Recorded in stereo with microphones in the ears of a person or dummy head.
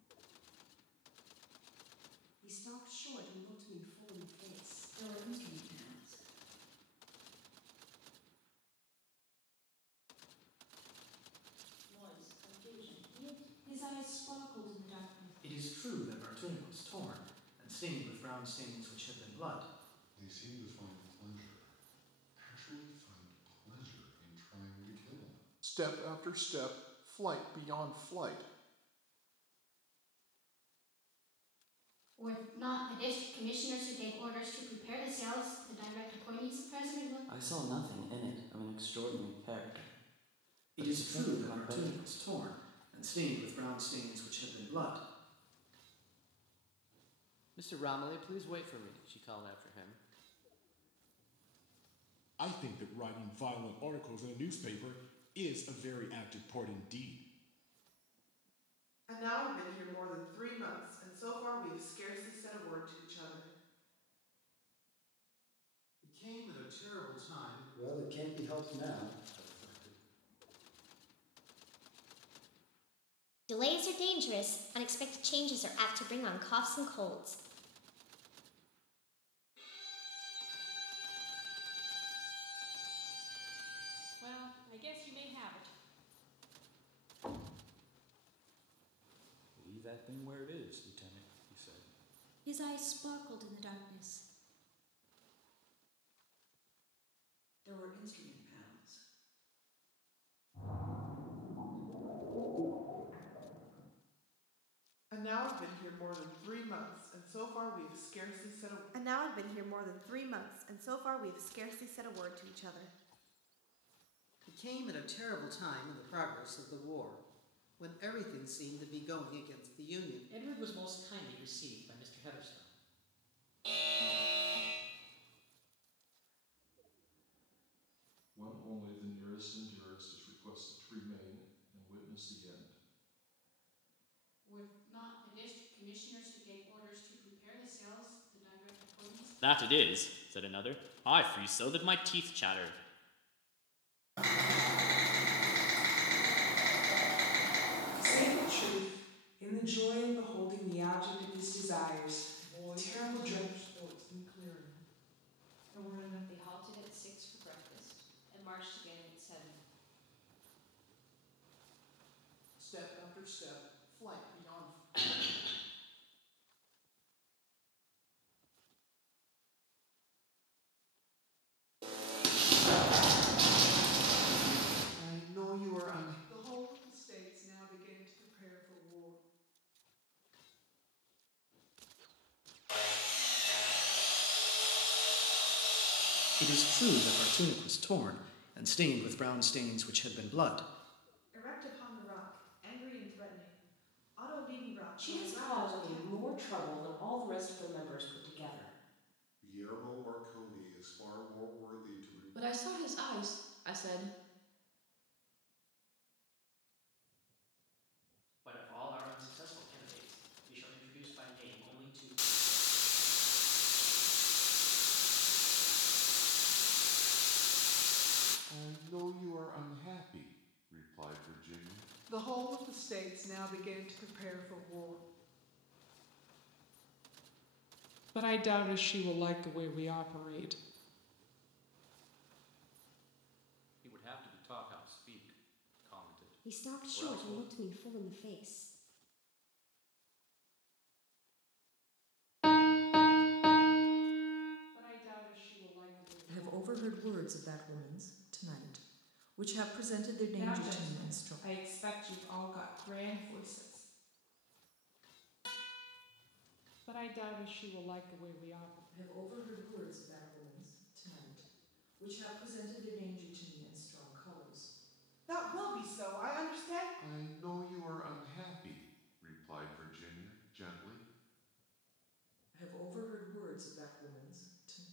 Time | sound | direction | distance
2.4 | a woman speaking | 90° left | 2.5 m
5.0 | a woman speaking | 30° right (ahead or behind) | 3.5 m
11.9 | a woman speaking | 30° left (ahead or behind) | 4 m
13.7 | a woman speaking | 10° right (ahead or behind) | 3 m
15.4 | a man speaking | 5° left (ahead or behind) | 2 m
20.1 | a man speaking | 30° right (ahead or behind) | 3.5 m
25.6 | a woman speaking | 20° right (ahead or behind) | 0.6 m
32.2 | a woman speaking | 5° right (ahead or behind) | 3 m
37.3 | a man speaking | 25° right (ahead or behind) | 1.1 m
40.8 | a man speaking | 75° right (ahead or behind) | 1.3 m
47.6 | a man speaking | 25° left (ahead or behind) | 0.6 m
52.4 | a man speaking | 30° left (ahead or behind) | 0.6 m
59.1 | a woman speaking | 60° left (ahead or behind) | 4 m
66.0 | a man speaking | 80° left | 3.5 m
67.8 | a man speaking | 40° left (ahead or behind) | 2.5 m
73.5 | a woman speaking | 35° left (ahead or behind) | 0.8 m
79.6 | a violin | 60° left (ahead or behind) | 2 m
84.2 | a woman speaking | 30° right (ahead or behind) | 0.9 m
87.2 | a thud | centre (ahead or behind) | 0.6 m
89.6 | a man speaking | 20° right (ahead or behind) | 0.6 m
92.5 | a woman speaking | 55° right (ahead or behind) | 0.7 m
97.7 | a woman speaking | 50° left (ahead or behind) | 3 m
100.5 | a splash | 35° left (ahead or behind) | 3.5 m
105.1 | a woman speaking | 40° left (ahead or behind) | 1.5 m
108.9 | a woman speaking | 60° right (ahead or behind) | 0.5 m
114.5 | a man speaking | 45° left (ahead or behind) | 0.8 m
120.3 | a man speaking | 25° right (ahead or behind) | 1.1 m
123.6 | a buzzer | 30° right (ahead or behind) | 0.9 m
128.3 | a man speaking | 10° right (ahead or behind) | 4.5 m
134.4 | a woman speaking | 75° left (ahead or behind) | 3.5 m
139.4 | a man speaking | 35° left (ahead or behind) | 0.5 m
144.2 | typing on a keyboard | 15° right (ahead or behind) | 2.5 m
148.0 | a woman speaking | 70° left (ahead or behind) | 3.5 m
152.4 | a woman speaking | 25° left (ahead or behind) | 3 m
156.3 | a woman speaking | 35° left (ahead or behind) | 1.8 m
162.6 | a woman speaking | 20° left (ahead or behind) | 1.6 m
164.9 | a cough | 25° left (ahead or behind) | 4.5 m
171.8 | an explosion | 30° right (ahead or behind) | 1.0 m
174.9 | a man speaking | 15° right (ahead or behind) | 0.9 m
176.3 | a woman speaking | 5° right (ahead or behind) | 2.5 m
182.7 | sawing | 45° left (ahead or behind) | 0.9 m
186.4 | a man speaking | 50° left (ahead or behind) | 0.6 m
191.3 | a woman speaking | 50° left (ahead or behind) | 3.5 m
195.0 | a woman speaking | 35° left (ahead or behind) | 2.5 m
199.4 | a man speaking | 80° left | 2 m
202.3 | a woman speaking | 55° right (ahead or behind) | 1.0 m
208.4 | a man speaking | centre (ahead or behind) | 3 m
212.2 | a hiss | 65° left (ahead or behind) | 0.6 m
218.5 | a man speaking | 30° right (ahead or behind) | 0.6 m
222.1 | a woman speaking | 5° right (ahead or behind) | 1.1 m
228.2 | a woman speaking | 30° left (ahead or behind) | 0.6 m
233.8 | a man speaking | 10° right (ahead or behind) | 1.3 m
236.4 | a woman speaking | 35° left (ahead or behind) | 0.6 m
242.4 | a piano | 5° left (ahead or behind) | 1.0 m
244.7 | a woman speaking | 55° left (ahead or behind) | 3.5 m
246.3 | a woman speaking | 70° right (ahead or behind) | 0.8 m
250.4 | a woman speaking | 65° left (ahead or behind) | 1.3 m
255.4 | a guitar | 25° left (ahead or behind) | 1.1 m
256.9 | a woman speaking | 35° left (ahead or behind) | 0.8 m
258.9 | a woman speaking | 55° left (ahead or behind) | 4 m
265.3 | a woman speaking | centre (ahead or behind) | 2.5 m
267.0 | a man speaking | centre (ahead or behind) | 1.1 m
272.5 | a woman speaking | 70° left (ahead or behind) | 2 m